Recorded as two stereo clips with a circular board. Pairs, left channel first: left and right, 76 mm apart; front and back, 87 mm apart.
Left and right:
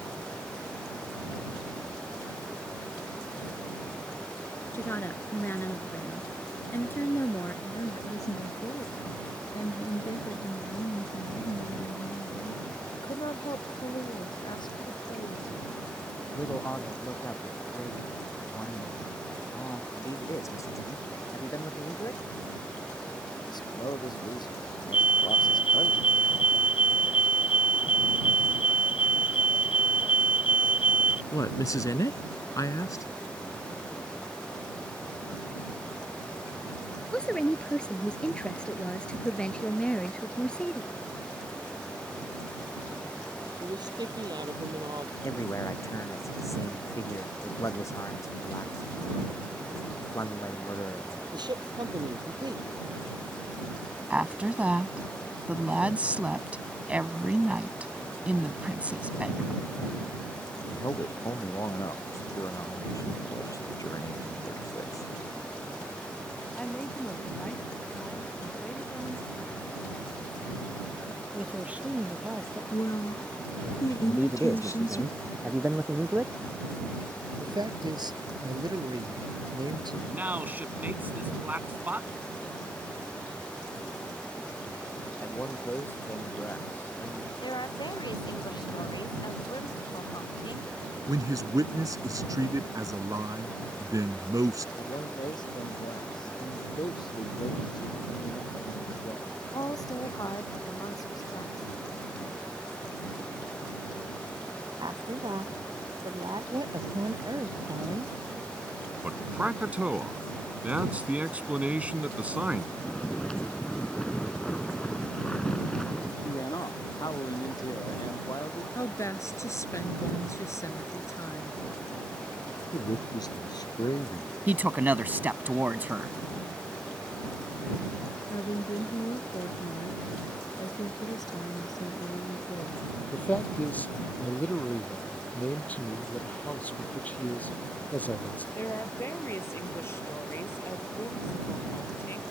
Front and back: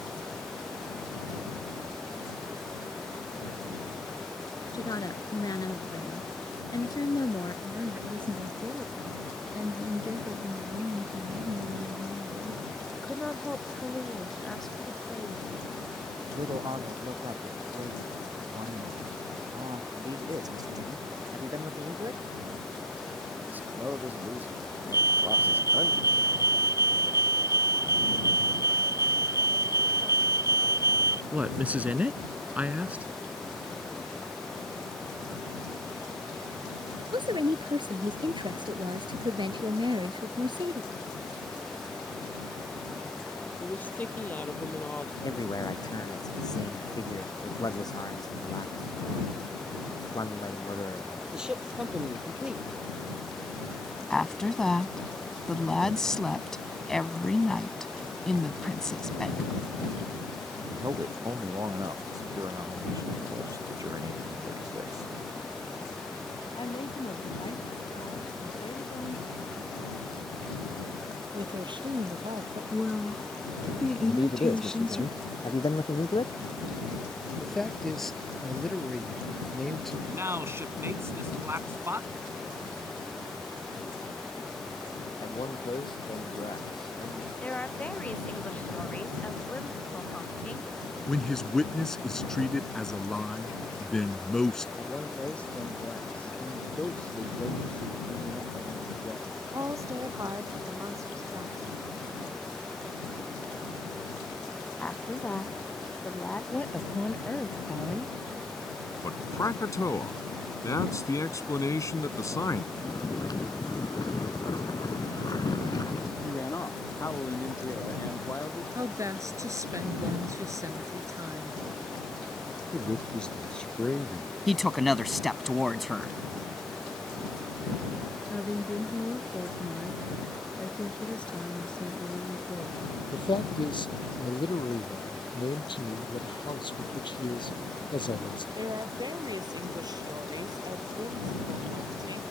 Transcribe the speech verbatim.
She got up and ran out of the room, and returned no more ere it was nigh daylight. And when Jacob and the woman came in and could not help pulling her fast to the place. Little Olive looked up with great wonder. Ah, indeed it is, Mister Jimmy. Have you been looking into it? His clothes is loose, lots of country. What, this is in it? I asked. Was there any person whose interest it was to prevent your marriage with Mercedes? He was sticking out of him and all. Everywhere I turned, I see the same figure with bloodless arms and laps. Flung like murderer. The ship's company is complete. After that, the lads slept every night in the princess' bedroom. We held it only long enough to secure enough ammunition to pull the journey from thirty-six. I made them of the night. With her string of us, but well, indeed it is, Mister Jimmy. Have you been looking into it? The fact is, I literally named it. Now, shipmates, this black spot. At one place, one grass. There are various English stories of whimsical comedy. When his witness is treated as a lie, then most. At one place, one grass. All stay hard at the monster's death. After that, the lad went upon earth, Colin. But Krakatoa, that's the explanation that the sign. He ran off, howling into it and wildly. How best to spend one's yosemite time. This is crazy. He took another step towards her. Having been here a fortnight, I think it is time to really go. The fact is, I literally named to me what house with which he is, as I was. There are various English stories of whimsical haunting.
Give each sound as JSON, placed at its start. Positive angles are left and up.
{"t": 4.7, "sound": "a woman speaking", "azimuth_deg": 35}
{"t": 7.6, "sound": "a woman speaking", "azimuth_deg": 115}
{"t": 12.9, "sound": "a woman speaking", "azimuth_deg": 85}
{"t": 16.3, "sound": "a man speaking", "azimuth_deg": 155}
{"t": 19.9, "sound": "a man speaking", "azimuth_deg": 135}
{"t": 23.5, "sound": "a man speaking", "azimuth_deg": 110}
{"t": 24.9, "sound": "a fire alarm", "azimuth_deg": -150}
{"t": 31.3, "sound": "a woman speaking", "azimuth_deg": 110}
{"t": 37.1, "sound": "a woman speaking", "azimuth_deg": 170}
{"t": 43.6, "sound": "a woman speaking", "azimuth_deg": -70}
{"t": 45.2, "sound": "a man speaking", "azimuth_deg": 45}
{"t": 51.3, "sound": "a man speaking", "azimuth_deg": -100}
{"t": 54.1, "sound": "a woman speaking", "azimuth_deg": -70}
{"t": 60.7, "sound": "a man speaking", "azimuth_deg": 135}
{"t": 66.6, "sound": "a woman speaking", "azimuth_deg": 10}
{"t": 71.3, "sound": "a man speaking", "azimuth_deg": -160}
{"t": 72.7, "sound": "a woman speaking", "azimuth_deg": 80}
{"t": 74.0, "sound": "a man speaking", "azimuth_deg": -25}
{"t": 77.4, "sound": "a man speaking", "azimuth_deg": -85}
{"t": 80.1, "sound": "a man speaking", "azimuth_deg": -140}
{"t": 85.2, "sound": "a man speaking", "azimuth_deg": 25}
{"t": 87.4, "sound": "a woman speaking", "azimuth_deg": 75}
{"t": 91.1, "sound": "a man speaking", "azimuth_deg": -80}
{"t": 94.8, "sound": "a man speaking", "azimuth_deg": 75}
{"t": 99.5, "sound": "a woman speaking", "azimuth_deg": 125}
{"t": 104.8, "sound": "a woman speaking", "azimuth_deg": -75}
{"t": 106.5, "sound": "a woman speaking", "azimuth_deg": -70}
{"t": 109.0, "sound": "a man speaking", "azimuth_deg": -25}
{"t": 112.8, "sound": "snoring", "azimuth_deg": 10}
{"t": 116.2, "sound": "a man speaking", "azimuth_deg": 60}
{"t": 118.8, "sound": "a woman speaking", "azimuth_deg": 135}
{"t": 122.7, "sound": "a man speaking", "azimuth_deg": 80}
{"t": 124.5, "sound": "a man speaking", "azimuth_deg": -90}
{"t": 128.3, "sound": "a woman speaking", "azimuth_deg": 75}
{"t": 133.1, "sound": "a man speaking", "azimuth_deg": 20}
{"t": 138.6, "sound": "a woman speaking", "azimuth_deg": 145}